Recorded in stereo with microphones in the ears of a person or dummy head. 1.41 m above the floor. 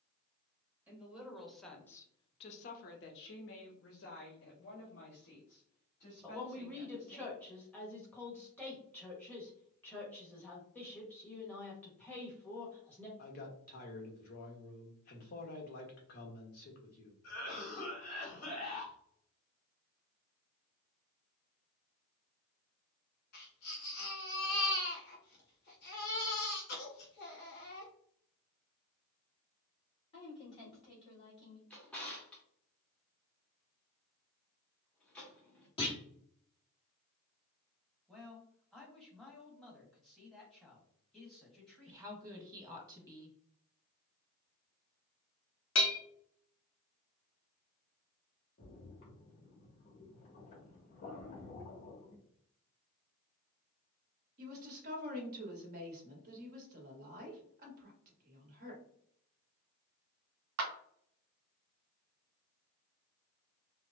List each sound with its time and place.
0.9 s a woman speaking: 10° right (ahead or behind), 1.2 m; by 7.2 s 50° left (ahead or behind), 2.5 m
6.2 s a woman speaking: 10° left (ahead or behind), 1.3 m
13.2 s a man speaking: 55° left (ahead or behind), 1.1 m
17.2 s a cough: 50° left (ahead or behind), 1.8 m
23.3 s a baby crying: 55° left (ahead or behind), 1.8 m
30.1 s a woman speaking: 30° left (ahead or behind), 2 m
31.7 s a drawer: 10° left (ahead or behind), 1.2 m
35.8 s a clunk: 30° left (ahead or behind), 1.4 m
38.1 s a man speaking: centre (ahead or behind), 1.3 m
41.9 s a woman speaking: 15° right (ahead or behind), 1.6 m
45.8 s a bell: 65° left (ahead or behind), 0.6 m
48.6 s a splash: 45° left (ahead or behind), 1.5 m
54.4 s a woman speaking: 45° right (ahead or behind), 1.3 m
60.6 s a clap: 60° right (ahead or behind), 0.7 m